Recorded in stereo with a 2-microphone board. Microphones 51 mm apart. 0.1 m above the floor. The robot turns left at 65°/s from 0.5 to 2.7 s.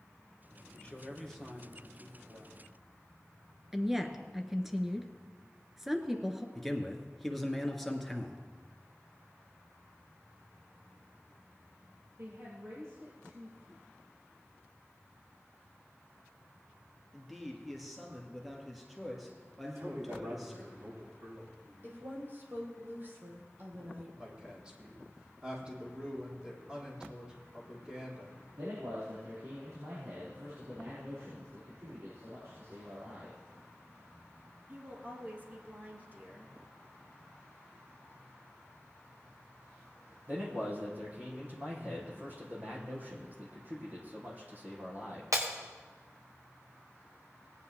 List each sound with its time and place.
0.7 s a man speaking: 45° left, 2.5 m; by 2.6 s 80° right, 2.5 m
3.7 s a woman speaking: 5° right (ahead or behind), 1.1 m
6.5 s a man speaking: centre (ahead or behind), 1.6 m
12.2 s a woman speaking: 60° right (ahead or behind), 3 m
17.1 s a man speaking: centre (ahead or behind), 2 m
19.6 s a man speaking: 70° right (ahead or behind), 6.5 m
21.8 s a woman speaking: 45° right (ahead or behind), 3.5 m
24.2 s a woman speaking: 20° right (ahead or behind), 4 m
28.6 s a man speaking: 65° right (ahead or behind), 5.5 m
34.7 s a woman speaking: 35° right (ahead or behind), 3 m
40.3 s a man speaking: 40° right (ahead or behind), 3.5 m
45.3 s breaking glass: 80° right, 3.5 m